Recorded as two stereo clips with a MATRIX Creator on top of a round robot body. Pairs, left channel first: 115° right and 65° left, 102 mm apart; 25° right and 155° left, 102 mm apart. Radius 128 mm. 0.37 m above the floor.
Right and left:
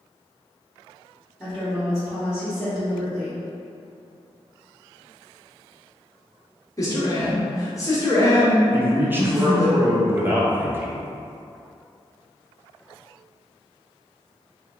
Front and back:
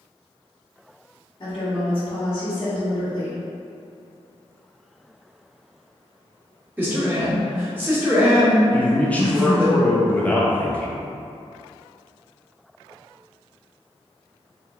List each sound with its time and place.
1.4 s a woman speaking: 25° right, 1.8 m
6.8 s a man speaking: 140° right, 1.6 m
8.7 s a man speaking: 35° left, 0.9 m